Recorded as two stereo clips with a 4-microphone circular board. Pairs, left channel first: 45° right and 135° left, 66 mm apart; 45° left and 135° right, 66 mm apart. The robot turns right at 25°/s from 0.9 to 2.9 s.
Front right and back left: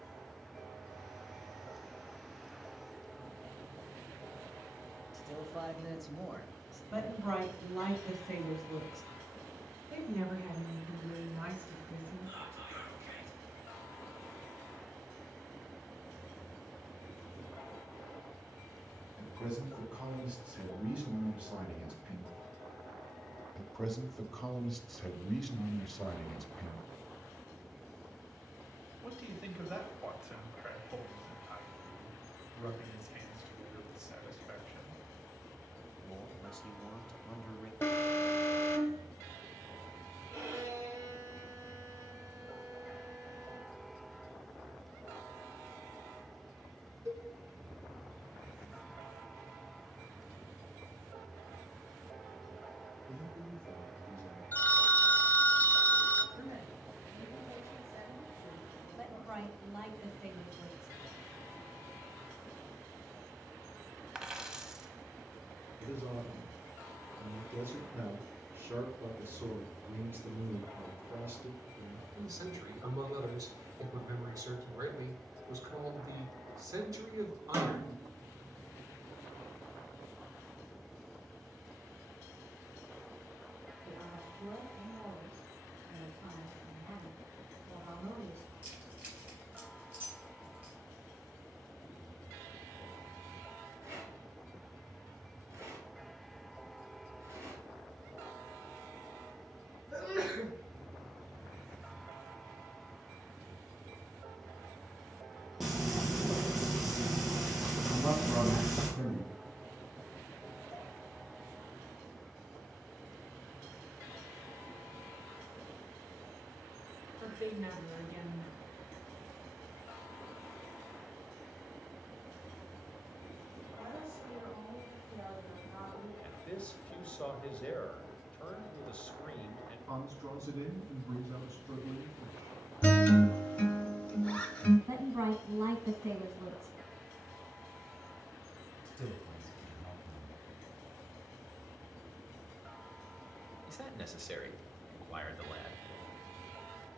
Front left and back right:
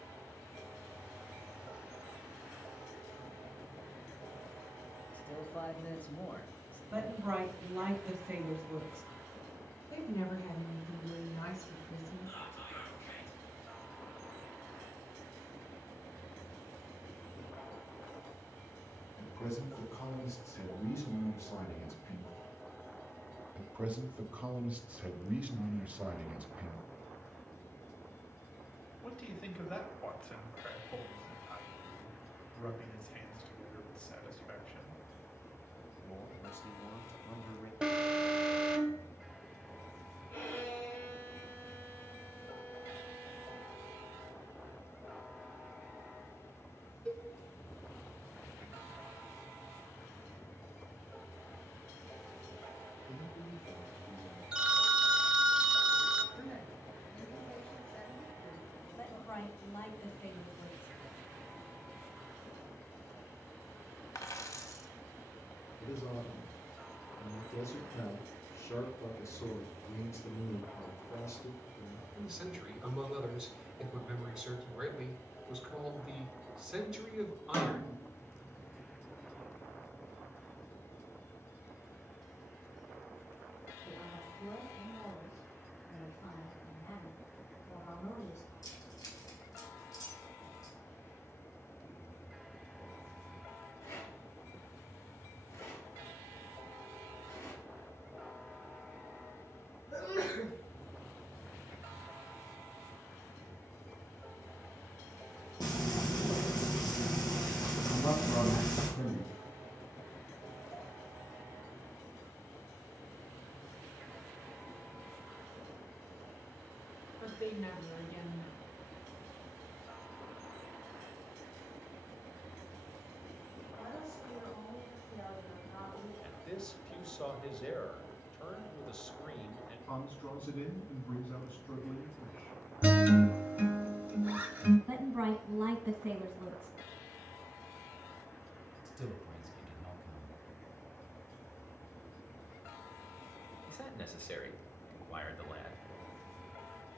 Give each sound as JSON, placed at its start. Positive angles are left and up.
{"t": 5.1, "sound": "a man speaking", "azimuth_deg": 45, "distance_m": 0.9}
{"t": 6.9, "sound": "a woman speaking", "azimuth_deg": -135, "distance_m": 1.3}
{"t": 9.9, "sound": "a woman speaking", "azimuth_deg": 70, "distance_m": 3.0}
{"t": 12.3, "sound": "whispering", "azimuth_deg": 95, "distance_m": 3.5}
{"t": 19.2, "sound": "a man speaking", "azimuth_deg": 65, "distance_m": 1.9}
{"t": 23.6, "sound": "a man speaking", "azimuth_deg": -130, "distance_m": 1.0}
{"t": 29.0, "sound": "a man speaking", "azimuth_deg": 90, "distance_m": 1.5}
{"t": 36.0, "sound": "a man speaking", "azimuth_deg": 35, "distance_m": 1.3}
{"t": 37.8, "sound": "an alarm", "azimuth_deg": -70, "distance_m": 0.9}
{"t": 40.3, "sound": "a violin", "azimuth_deg": 100, "distance_m": 3.5}
{"t": 47.0, "sound": "a cowbell", "azimuth_deg": 115, "distance_m": 1.2}
{"t": 53.1, "sound": "a man speaking", "azimuth_deg": 90, "distance_m": 4.0}
{"t": 54.5, "sound": "a phone ringing", "azimuth_deg": -70, "distance_m": 0.5}
{"t": 56.3, "sound": "a woman speaking", "azimuth_deg": 115, "distance_m": 2.0}
{"t": 59.0, "sound": "a woman speaking", "azimuth_deg": 65, "distance_m": 1.4}
{"t": 64.2, "sound": "a dropped coin", "azimuth_deg": 60, "distance_m": 0.7}
{"t": 65.8, "sound": "a man speaking", "azimuth_deg": 85, "distance_m": 2.5}
{"t": 72.1, "sound": "a man speaking", "azimuth_deg": 145, "distance_m": 2.0}
{"t": 77.5, "sound": "a snare drum", "azimuth_deg": 95, "distance_m": 2.5}
{"t": 83.8, "sound": "a woman speaking", "azimuth_deg": 90, "distance_m": 4.5}
{"t": 88.6, "sound": "keys jangling", "azimuth_deg": 65, "distance_m": 3.5}
{"t": 93.8, "sound": "a rattle", "azimuth_deg": 90, "distance_m": 3.0}
{"t": 99.9, "sound": "a sneeze", "azimuth_deg": 55, "distance_m": 4.0}
{"t": 105.6, "sound": "frying", "azimuth_deg": 50, "distance_m": 3.5}
{"t": 107.9, "sound": "a man speaking", "azimuth_deg": 65, "distance_m": 2.5}
{"t": 110.7, "sound": "a pop", "azimuth_deg": 90, "distance_m": 4.0}
{"t": 117.2, "sound": "a woman speaking", "azimuth_deg": 90, "distance_m": 2.0}
{"t": 123.8, "sound": "a woman speaking", "azimuth_deg": 80, "distance_m": 2.5}
{"t": 126.2, "sound": "a man speaking", "azimuth_deg": -15, "distance_m": 0.9}
{"t": 129.9, "sound": "a man speaking", "azimuth_deg": 105, "distance_m": 3.5}
{"t": 132.8, "sound": "a guitar", "azimuth_deg": -100, "distance_m": 0.8}
{"t": 134.9, "sound": "a woman speaking", "azimuth_deg": 170, "distance_m": 1.9}
{"t": 138.8, "sound": "a man speaking", "azimuth_deg": -70, "distance_m": 1.5}
{"t": 143.7, "sound": "a man speaking", "azimuth_deg": 45, "distance_m": 1.1}